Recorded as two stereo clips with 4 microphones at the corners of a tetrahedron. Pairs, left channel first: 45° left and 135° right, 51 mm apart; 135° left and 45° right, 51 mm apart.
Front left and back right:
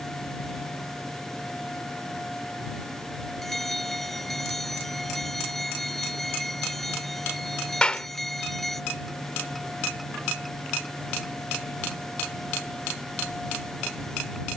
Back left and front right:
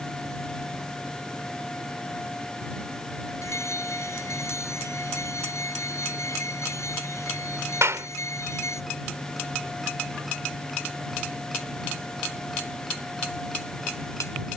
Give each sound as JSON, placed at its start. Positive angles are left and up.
{"t": 3.4, "sound": "a bell", "azimuth_deg": 130}
{"t": 7.8, "sound": "a clap", "azimuth_deg": -25}